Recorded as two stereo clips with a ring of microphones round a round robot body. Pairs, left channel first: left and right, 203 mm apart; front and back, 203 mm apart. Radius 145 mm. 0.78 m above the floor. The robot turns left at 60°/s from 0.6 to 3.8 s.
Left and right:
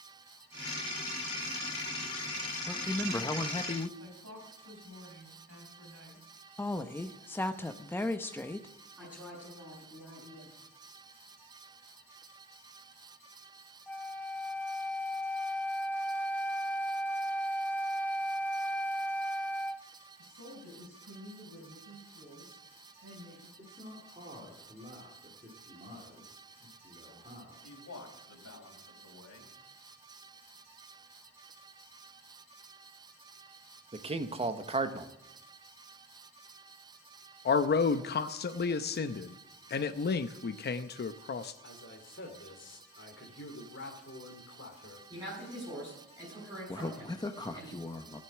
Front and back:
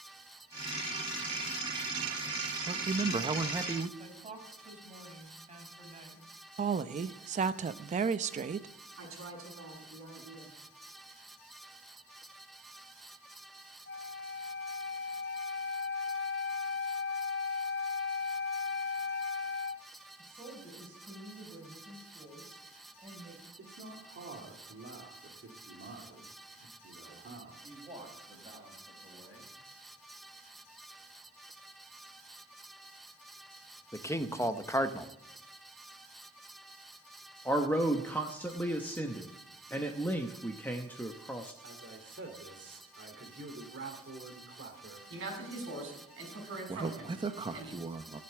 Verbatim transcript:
Remember how unhappy we... My fox this morning asked for night. Polly sat up very straight. I tried to laugh without you. The soldier is cleaning the rooms and floors and making... It's not hard to laugh at fifty miles. You watch the balance of the way. The king called the cardinal. Our road constantly ascended, and at length we came to a cross. As I said this, I could hear the rattle and clatter. He mounted his horse and took her in front of him. What a weathercock you are, my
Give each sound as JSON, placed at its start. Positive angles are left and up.
{"t": 2.7, "sound": "a man speaking", "azimuth_deg": 180, "distance_m": 0.7}
{"t": 4.0, "sound": "a woman speaking", "azimuth_deg": -125, "distance_m": 5.0}
{"t": 6.6, "sound": "a woman speaking", "azimuth_deg": 165, "distance_m": 0.6}
{"t": 9.0, "sound": "a woman speaking", "azimuth_deg": -175, "distance_m": 5.5}
{"t": 13.9, "sound": "a flute", "azimuth_deg": 10, "distance_m": 0.7}
{"t": 20.2, "sound": "a woman speaking", "azimuth_deg": -115, "distance_m": 5.5}
{"t": 23.6, "sound": "a man speaking", "azimuth_deg": -160, "distance_m": 2.5}
{"t": 27.6, "sound": "a man speaking", "azimuth_deg": 110, "distance_m": 4.5}
{"t": 33.9, "sound": "a man speaking", "azimuth_deg": -65, "distance_m": 1.0}
{"t": 37.5, "sound": "a man speaking", "azimuth_deg": 80, "distance_m": 0.7}
{"t": 41.6, "sound": "a man speaking", "azimuth_deg": 135, "distance_m": 2.5}
{"t": 45.1, "sound": "a man speaking", "azimuth_deg": -170, "distance_m": 6.5}
{"t": 46.7, "sound": "a man speaking", "azimuth_deg": 140, "distance_m": 0.8}